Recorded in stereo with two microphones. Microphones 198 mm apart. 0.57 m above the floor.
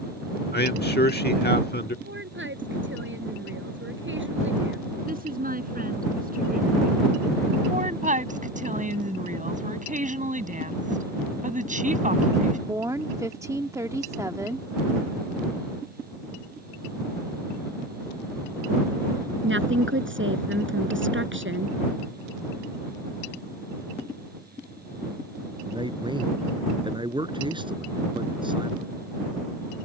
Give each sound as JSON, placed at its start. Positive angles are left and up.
{"t": 0.5, "sound": "a man speaking", "side_deg": 55}
{"t": 2.0, "sound": "a woman speaking", "side_deg": -75}
{"t": 5.0, "sound": "a woman speaking", "side_deg": -45}
{"t": 7.7, "sound": "a woman speaking", "side_deg": -40}
{"t": 12.7, "sound": "a woman speaking", "side_deg": -15}
{"t": 19.4, "sound": "a woman speaking", "side_deg": -80}
{"t": 25.7, "sound": "a man speaking", "side_deg": -25}